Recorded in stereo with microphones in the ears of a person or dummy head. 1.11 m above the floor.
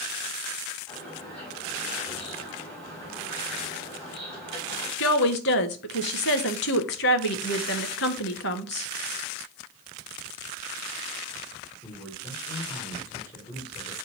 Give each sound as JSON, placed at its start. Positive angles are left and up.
{"t": 0.9, "sound": "a bird", "side_deg": 5, "distance_m": 5.0}
{"t": 5.0, "sound": "a woman speaking", "side_deg": 55, "distance_m": 0.9}
{"t": 11.8, "sound": "a man speaking", "side_deg": 15, "distance_m": 5.0}